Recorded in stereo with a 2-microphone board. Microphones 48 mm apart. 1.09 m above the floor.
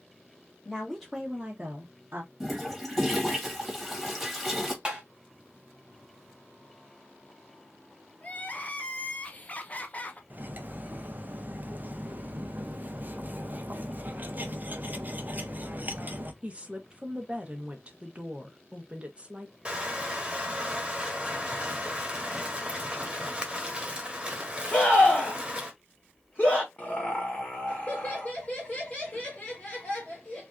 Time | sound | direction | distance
0.7 | a woman speaking | 15° left (ahead or behind) | 1.3 m
2.4 | a toilet flushing | centre (ahead or behind) | 1.5 m
4.8 | tapping | 20° right (ahead or behind) | 1.1 m
8.2 | crying | 30° left (ahead or behind) | 0.5 m
10.3 | cutlery clinking | 40° right (ahead or behind) | 0.5 m
16.4 | a woman speaking | 25° right (ahead or behind) | 0.8 m
19.6 | crushing | 20° right (ahead or behind) | 0.9 m
24.7 | a scream | 35° left (ahead or behind) | 1.1 m
26.8 | laughter | 25° left (ahead or behind) | 1.0 m